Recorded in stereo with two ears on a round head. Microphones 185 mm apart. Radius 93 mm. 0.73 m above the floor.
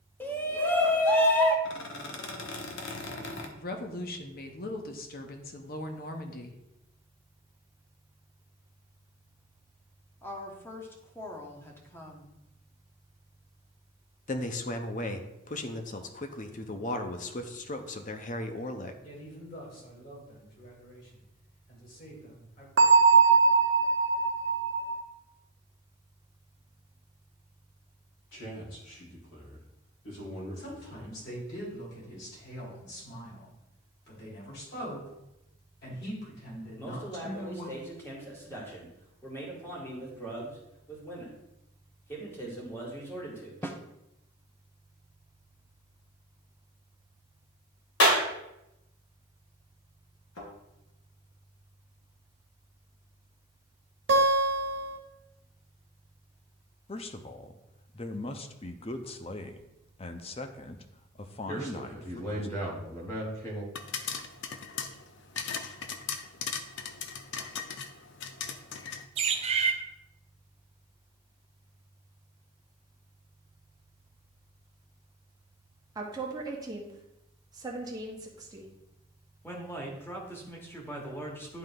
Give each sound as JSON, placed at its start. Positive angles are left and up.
{"t": 0.2, "sound": "a shout", "side_deg": 10, "distance_m": 0.9}
{"t": 1.6, "sound": "a squeak", "side_deg": 65, "distance_m": 1.0}
{"t": 3.6, "sound": "a woman speaking", "side_deg": 50, "distance_m": 0.8}
{"t": 10.2, "sound": "a woman speaking", "side_deg": 10, "distance_m": 1.1}
{"t": 14.3, "sound": "a man speaking", "side_deg": 40, "distance_m": 0.7}
{"t": 19.0, "sound": "a man speaking", "side_deg": 50, "distance_m": 3.5}
{"t": 22.8, "sound": "a bell", "side_deg": -65, "distance_m": 0.7}
{"t": 28.3, "sound": "a man speaking", "side_deg": 70, "distance_m": 2.5}
{"t": 30.6, "sound": "a woman speaking", "side_deg": 60, "distance_m": 4.0}
{"t": 36.8, "sound": "a man speaking", "side_deg": 10, "distance_m": 2.5}
{"t": 43.6, "sound": "a snare drum", "side_deg": 10, "distance_m": 0.6}
{"t": 48.0, "sound": "a clap", "side_deg": 80, "distance_m": 2.5}
{"t": 50.4, "sound": "a thud", "side_deg": 80, "distance_m": 3.0}
{"t": 54.1, "sound": "a guitar", "side_deg": -60, "distance_m": 1.6}
{"t": 56.9, "sound": "a man speaking", "side_deg": 30, "distance_m": 0.6}
{"t": 61.5, "sound": "a man speaking", "side_deg": 15, "distance_m": 1.4}
{"t": 63.8, "sound": "a pop", "side_deg": 65, "distance_m": 0.6}
{"t": 69.2, "sound": "a bird", "side_deg": -30, "distance_m": 0.6}
{"t": 76.0, "sound": "a woman speaking", "side_deg": -20, "distance_m": 1.3}
{"t": 79.4, "sound": "a man speaking", "side_deg": 10, "distance_m": 1.4}